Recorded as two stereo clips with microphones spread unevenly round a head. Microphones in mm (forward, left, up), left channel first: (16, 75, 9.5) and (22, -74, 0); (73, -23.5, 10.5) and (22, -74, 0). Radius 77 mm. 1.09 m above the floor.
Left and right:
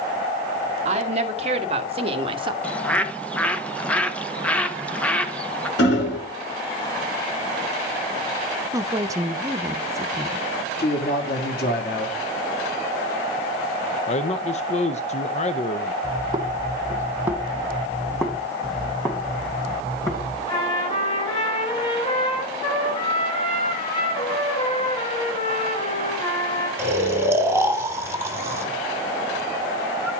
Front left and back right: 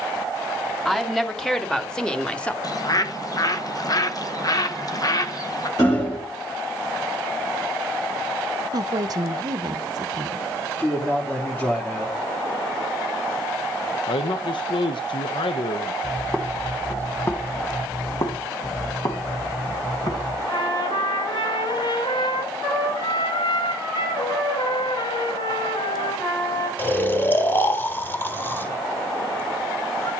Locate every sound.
0.8 s a woman speaking: 45° right, 2.5 m; by 2.5 s 30° right, 1.3 m
2.6 s a bird: 10° left, 1.0 m
5.8 s hammering: 115° left, 3 m
8.7 s a woman speaking: 155° right, 0.6 m
10.8 s a man speaking: 125° left, 3 m
14.1 s a man speaking: 45° left, 0.6 m
16.0 s footsteps: 30° right, 2 m; by 20.4 s 25° left, 3.5 m
20.5 s a trumpet: 40° left, 7 m
26.8 s snoring: 15° right, 2.5 m